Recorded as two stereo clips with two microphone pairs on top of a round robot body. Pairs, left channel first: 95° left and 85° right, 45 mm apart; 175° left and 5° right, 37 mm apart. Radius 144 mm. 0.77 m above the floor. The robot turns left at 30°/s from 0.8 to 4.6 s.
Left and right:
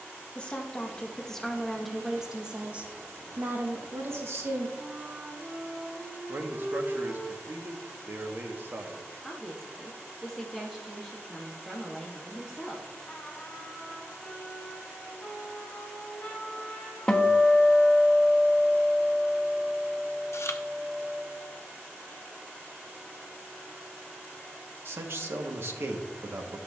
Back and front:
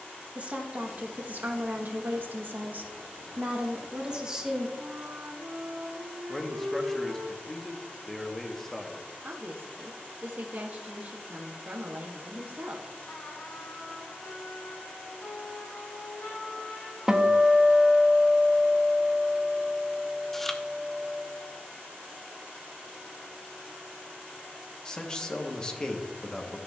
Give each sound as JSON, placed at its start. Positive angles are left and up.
{"t": 0.3, "sound": "a woman speaking", "azimuth_deg": 35, "distance_m": 1.2}
{"t": 4.8, "sound": "a flute", "azimuth_deg": -25, "distance_m": 1.2}
{"t": 6.3, "sound": "a man speaking", "azimuth_deg": -100, "distance_m": 1.1}
{"t": 9.2, "sound": "a woman speaking", "azimuth_deg": 5, "distance_m": 1.4}
{"t": 13.1, "sound": "a trumpet", "azimuth_deg": 155, "distance_m": 2.5}
{"t": 17.1, "sound": "a guitar", "azimuth_deg": 45, "distance_m": 1.0}
{"t": 20.3, "sound": "chewing", "azimuth_deg": 90, "distance_m": 0.7}
{"t": 24.9, "sound": "a man speaking", "azimuth_deg": -115, "distance_m": 1.2}